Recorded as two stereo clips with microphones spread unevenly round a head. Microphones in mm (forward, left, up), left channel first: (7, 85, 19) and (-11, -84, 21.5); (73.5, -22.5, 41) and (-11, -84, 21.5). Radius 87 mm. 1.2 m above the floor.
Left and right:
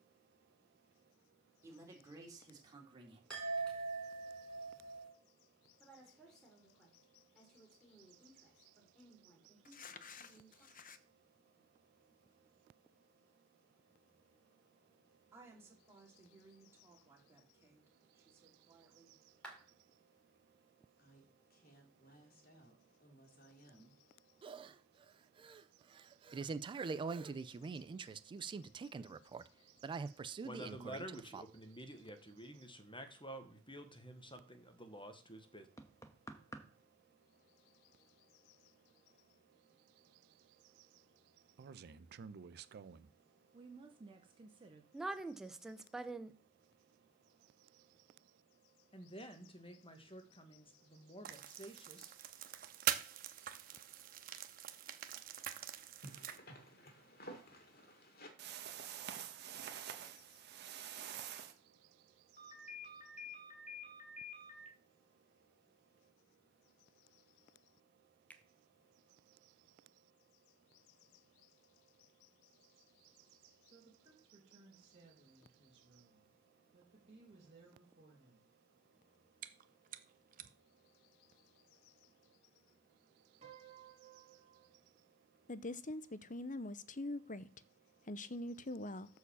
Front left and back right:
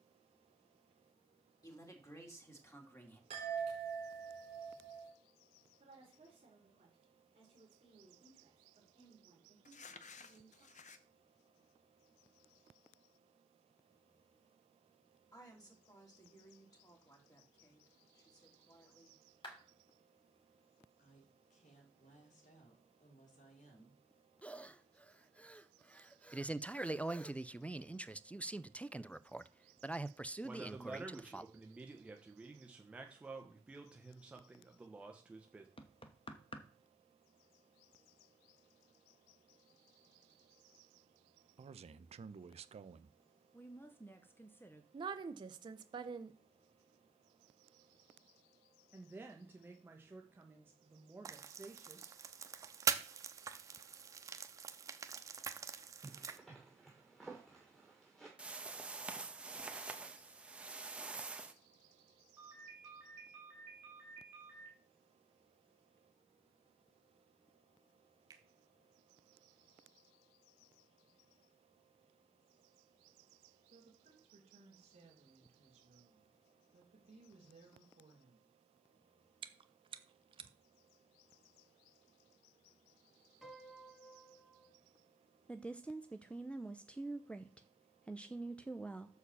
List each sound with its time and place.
1.6 s a man speaking: 20° right, 3 m; by 3.2 s 35° right, 2.5 m
3.3 s a chime: 170° left, 4.5 m
5.8 s a woman speaking: 170° left, 4 m
9.7 s crumpling: 40° left, 0.6 m
15.3 s a woman speaking: 20° right, 3 m
19.4 s a clap: straight ahead, 2.5 m
21.0 s a woman speaking: 45° left, 2.5 m
24.4 s breathing: 50° right, 0.6 m
26.3 s a man speaking: 50° right, 0.6 m
30.4 s a man speaking: 145° left, 1.1 m
35.8 s knocking: 10° left, 0.9 m
41.6 s a man speaking: 125° right, 0.7 m
43.5 s a woman speaking: 40° right, 1.0 m
44.9 s a woman speaking: 175° left, 0.7 m
48.9 s a woman speaking: 145° left, 1.3 m
51.2 s frying: 85° right, 0.7 m
56.0 s a zipper: 120° left, 1.7 m
58.4 s a whoosh: 65° right, 1.1 m
62.4 s a ringtone: 135° left, 2.5 m
68.3 s a finger snap: 165° left, 0.9 m
73.7 s a woman speaking: 150° right, 4 m
79.4 s chewing: 130° right, 0.8 m
83.4 s a piano: 50° right, 1.6 m
85.5 s a woman speaking: 120° left, 0.5 m